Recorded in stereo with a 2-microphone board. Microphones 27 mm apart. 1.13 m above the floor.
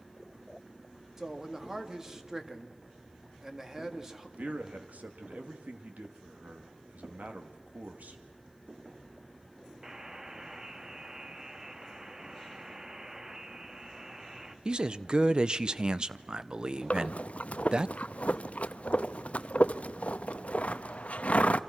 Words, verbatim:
So when the heart is stricken and the head is... Vera had accepted everything he did for her as a matter of course. She's as good as she's handsome, I believe, and that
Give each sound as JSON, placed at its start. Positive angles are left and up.
{"t": 1.2, "sound": "a man speaking", "side_deg": -20, "distance_m": 2.0}
{"t": 4.4, "sound": "a man speaking", "side_deg": -70, "distance_m": 2.5}
{"t": 9.8, "sound": "a buzzer", "side_deg": -25, "distance_m": 1.2}
{"t": 14.7, "sound": "a man speaking", "side_deg": -30, "distance_m": 0.7}
{"t": 16.9, "sound": "breathing", "side_deg": 55, "distance_m": 0.7}